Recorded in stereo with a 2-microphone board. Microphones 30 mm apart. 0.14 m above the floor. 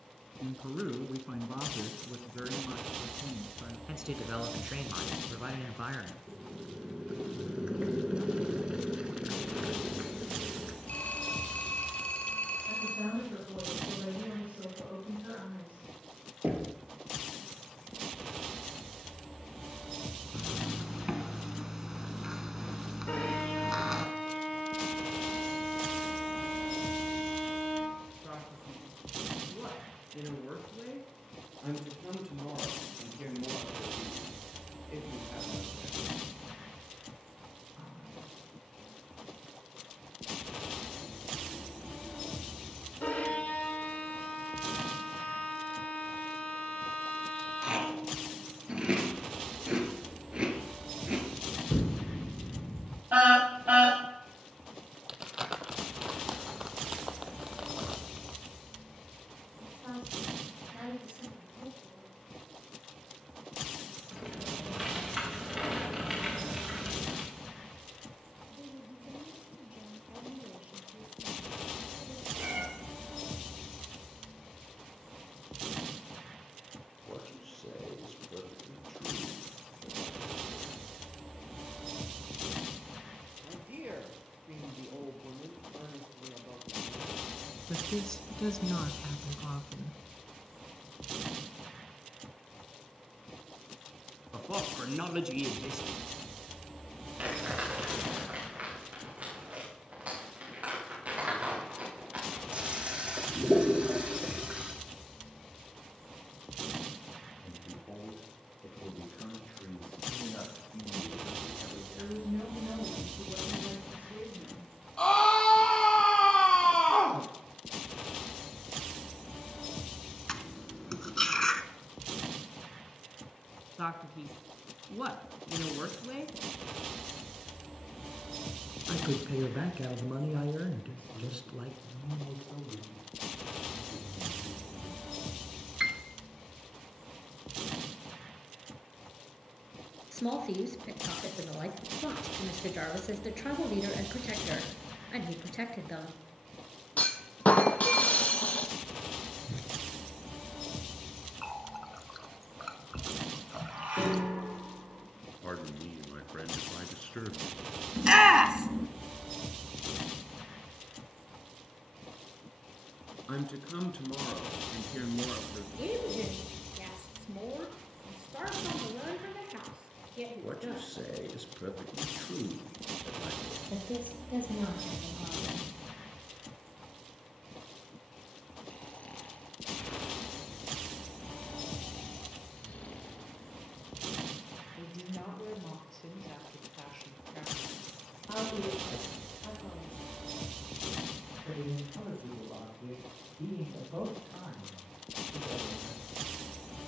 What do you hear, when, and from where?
0.4 s a man speaking: 25° right (ahead or behind), 1.1 m
3.9 s a man speaking: 20° right (ahead or behind), 1.1 m
6.3 s boiling: 35° right (ahead or behind), 1.4 m
10.9 s a phone ringing: 65° left (ahead or behind), 2 m
12.7 s a woman speaking: 80° right, 9.5 m
16.4 s knocking: 60° right (ahead or behind), 2.5 m
20.3 s a zipper: 20° right (ahead or behind), 1.4 m
23.1 s a violin: 70° left (ahead or behind), 7.5 m
28.2 s a man speaking: 5° right (ahead or behind), 2 m
31.6 s a man speaking: 25° right (ahead or behind), 3.5 m
37.8 s a running tap: 55° right (ahead or behind), 9.5 m
43.0 s a violin: 70° left (ahead or behind), 3.5 m
47.6 s chewing: 35° right (ahead or behind), 3 m
51.7 s an explosion: 30° left (ahead or behind), 0.8 m
53.1 s a car horn: 75° right (ahead or behind), 8 m
55.1 s crumpling: 20° right (ahead or behind), 0.9 m
59.5 s a woman speaking: 45° right (ahead or behind), 7.5 m
64.1 s typing on a keyboard: 10° right (ahead or behind), 6 m
68.5 s a woman speaking: 50° right (ahead or behind), 2.5 m
72.3 s a cat meowing: 70° right (ahead or behind), 10 m
77.1 s a man speaking: 10° left (ahead or behind), 4 m
83.4 s a man speaking: 65° right (ahead or behind), 2.5 m
87.7 s a woman speaking: 20° left (ahead or behind), 1.2 m
94.3 s a man speaking: 20° right (ahead or behind), 1.1 m
97.2 s crumpling: 55° right (ahead or behind), 9 m
102.5 s a toilet flushing: 40° right (ahead or behind), 3 m
107.4 s a man speaking: 50° left (ahead or behind), 5.5 m
111.9 s a woman speaking: 75° right (ahead or behind), 8 m
115.0 s a scream: 30° left (ahead or behind), 4 m
120.3 s cutlery clinking: 15° left (ahead or behind), 0.7 m
123.8 s a man speaking: 15° right (ahead or behind), 1.1 m
128.9 s a man speaking: 35° right (ahead or behind), 1.4 m
130.8 s a man speaking: 65° left (ahead or behind), 7.5 m
135.8 s a piano: 20° right (ahead or behind), 0.9 m
140.1 s a woman speaking: 10° left (ahead or behind), 2 m
147.0 s a clunk: 55° left (ahead or behind), 1.1 m
149.5 s a whoosh: 5° left (ahead or behind), 1.1 m
151.4 s a running tap: 5° right (ahead or behind), 1.0 m
153.7 s dishes clattering: 80° right, 8.5 m
155.4 s a man speaking: 40° left (ahead or behind), 1.6 m
158.0 s a shout: 30° right (ahead or behind), 1.2 m
163.3 s a man speaking: 35° left (ahead or behind), 1.4 m
165.8 s a woman speaking: 35° right (ahead or behind), 3 m
170.4 s a man speaking: centre (ahead or behind), 2.5 m
173.7 s a woman speaking: 65° right (ahead or behind), 3 m
178.7 s snoring: 55° left (ahead or behind), 1.5 m
184.8 s a woman speaking: 10° left (ahead or behind), 3 m
188.3 s a woman speaking: 70° left (ahead or behind), 4.5 m
191.4 s a man speaking: 60° right (ahead or behind), 8 m